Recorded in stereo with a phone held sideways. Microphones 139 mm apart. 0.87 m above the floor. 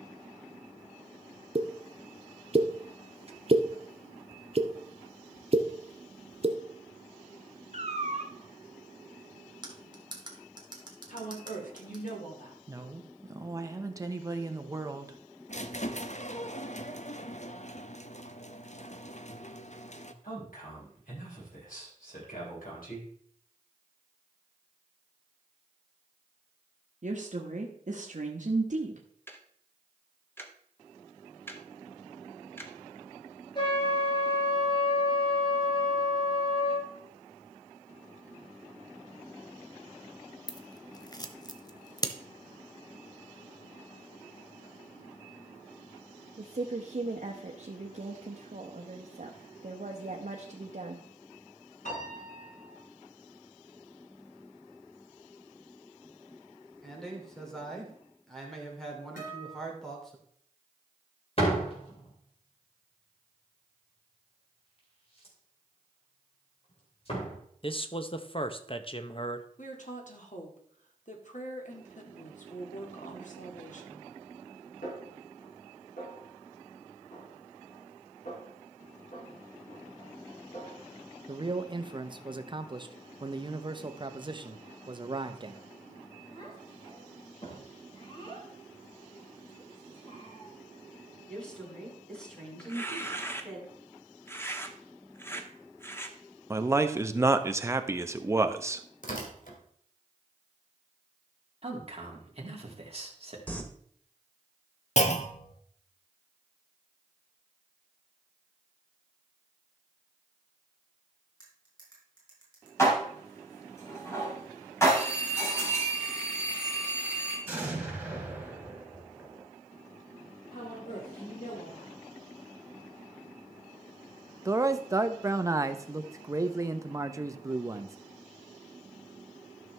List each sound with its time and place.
1.6 s a pop: 45° right (ahead or behind), 0.8 m
7.7 s a cat meowing: 55° right (ahead or behind), 1.6 m
9.6 s cutlery clinking: 35° right (ahead or behind), 1.6 m
11.1 s a woman speaking: 75° left (ahead or behind), 3.5 m
12.7 s a woman speaking: 25° right (ahead or behind), 0.9 m
15.5 s a squeak: 55° left (ahead or behind), 0.5 m
20.2 s a man speaking: 85° left, 5 m
27.0 s a woman speaking: 65° right (ahead or behind), 1.2 m
29.3 s ticking: 15° left (ahead or behind), 1.0 m
33.5 s a trumpet: 40° left (ahead or behind), 6 m
40.5 s scissors: 30° left (ahead or behind), 0.7 m
46.4 s a woman speaking: 60° right (ahead or behind), 0.9 m
51.9 s a piano: 75° left (ahead or behind), 6 m
56.8 s a man speaking: 5° left (ahead or behind), 2.5 m
59.2 s a guitar: 70° left (ahead or behind), 4 m
61.4 s a door slam: 45° left (ahead or behind), 3 m
67.6 s a man speaking: 40° left (ahead or behind), 0.7 m
69.6 s a woman speaking: 65° left (ahead or behind), 1.9 m
74.8 s a snare drum: 80° left, 3.5 m
81.3 s a man speaking: 35° right (ahead or behind), 0.7 m
86.3 s a child speaking: 35° left (ahead or behind), 4 m
91.3 s a woman speaking: 5° left (ahead or behind), 5 m
92.6 s tearing paper: 15° left (ahead or behind), 0.8 m
96.5 s a man speaking: 20° right (ahead or behind), 0.7 m
99.0 s tearing paper: 75° left (ahead or behind), 1.9 m
101.6 s a man speaking: 45° right (ahead or behind), 2 m
103.5 s crumpling: 10° left (ahead or behind), 1.1 m
105.0 s a clunk: 55° left (ahead or behind), 1.0 m
111.4 s cutlery clinking: 35° left (ahead or behind), 4.5 m
112.8 s dishes clattering: 20° left (ahead or behind), 3.5 m
114.9 s a phone ringing: 25° left (ahead or behind), 4 m
117.5 s an explosion: 10° right (ahead or behind), 3.5 m
120.5 s a woman speaking: 80° left, 2.5 m
124.5 s a man speaking: 20° right (ahead or behind), 0.6 m